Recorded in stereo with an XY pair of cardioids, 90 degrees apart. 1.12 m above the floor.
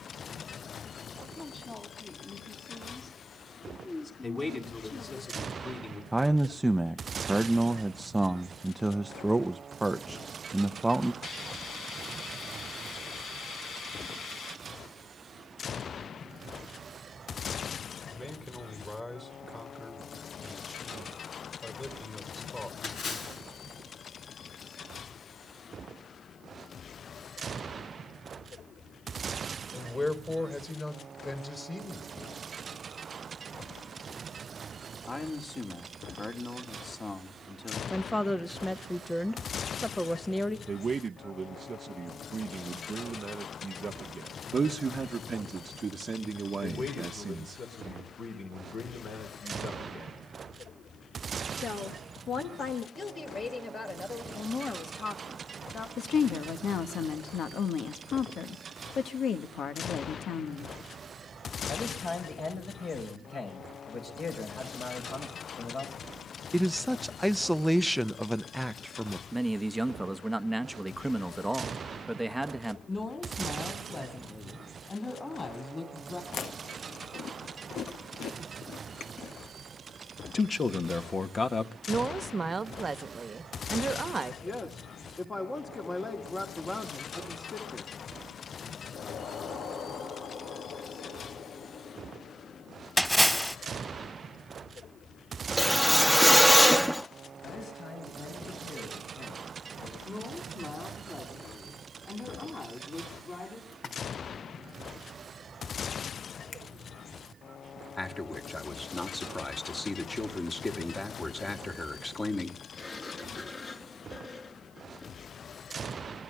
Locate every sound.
1.4 s a woman speaking: 40° left, 7 m
4.2 s a man speaking: 35° left, 8.5 m
6.1 s a man speaking: 15° right, 0.6 m
11.2 s a hiss: 70° left, 4.5 m
18.1 s a man speaking: 20° left, 4 m
22.8 s a splash: 65° left, 7.5 m
29.7 s a man speaking: 20° left, 4 m
35.1 s a man speaking: 25° left, 2.5 m
37.9 s a woman speaking: 10° left, 0.9 m
40.7 s a man speaking: 45° right, 0.7 m
44.5 s a man speaking: 40° right, 1.0 m
46.6 s a man speaking: 50° left, 5 m
51.6 s a woman speaking: 65° left, 1.9 m
53.0 s a woman speaking: 35° left, 4 m
54.3 s a woman speaking: 35° left, 1.9 m
56.0 s a woman speaking: 65° left, 1.5 m
61.7 s a man speaking: 50° left, 5.5 m
66.5 s a man speaking: straight ahead, 0.7 m
69.3 s a man speaking: 10° right, 1.0 m
72.9 s a woman speaking: 20° left, 10 m
76.3 s chewing: 65° left, 1.4 m
80.3 s a man speaking: 35° left, 1.5 m
81.9 s a woman speaking: 40° right, 1.2 m
84.4 s a man speaking: 25° left, 2.5 m
88.9 s an explosion: 70° left, 2.5 m
93.0 s a splash: straight ahead, 2.5 m
95.5 s a whoosh: straight ahead, 1.5 m
97.4 s a man speaking: 55° left, 9 m
100.0 s a woman speaking: 40° left, 8.5 m
103.7 s a splash: 60° left, 5 m
106.5 s a finger snap: 50° left, 2.5 m
108.0 s a man speaking: 25° left, 2.5 m
112.7 s a sliding door: 40° left, 5 m